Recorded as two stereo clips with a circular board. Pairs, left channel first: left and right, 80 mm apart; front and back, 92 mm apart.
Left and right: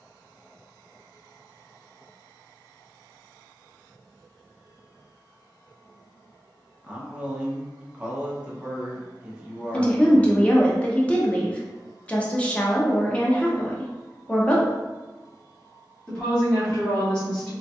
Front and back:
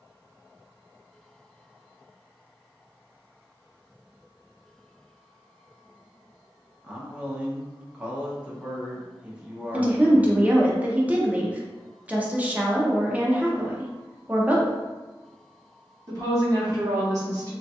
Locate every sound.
6.8 s a man speaking: 130° right, 0.7 m
9.7 s a woman speaking: 135° left, 0.6 m
16.1 s a woman speaking: 155° left, 1.4 m